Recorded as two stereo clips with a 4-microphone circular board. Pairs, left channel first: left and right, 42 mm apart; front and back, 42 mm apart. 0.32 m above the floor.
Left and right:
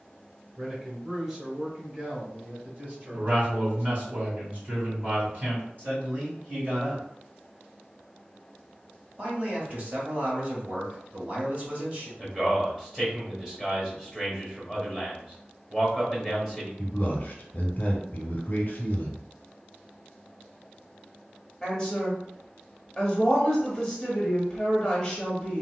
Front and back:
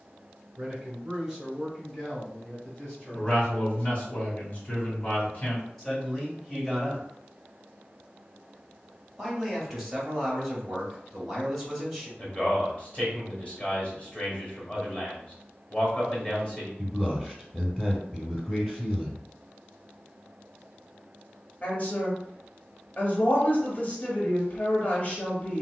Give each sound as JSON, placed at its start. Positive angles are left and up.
{"t": 0.6, "sound": "a man speaking", "azimuth_deg": -170, "distance_m": 1.4}
{"t": 3.1, "sound": "a man speaking", "azimuth_deg": -50, "distance_m": 1.9}
{"t": 5.8, "sound": "a man speaking", "azimuth_deg": -90, "distance_m": 2.0}
{"t": 9.2, "sound": "a man speaking", "azimuth_deg": -100, "distance_m": 1.3}
{"t": 12.2, "sound": "a man speaking", "azimuth_deg": -40, "distance_m": 1.5}
{"t": 16.8, "sound": "a man speaking", "azimuth_deg": 70, "distance_m": 1.0}
{"t": 21.6, "sound": "a woman speaking", "azimuth_deg": 5, "distance_m": 1.0}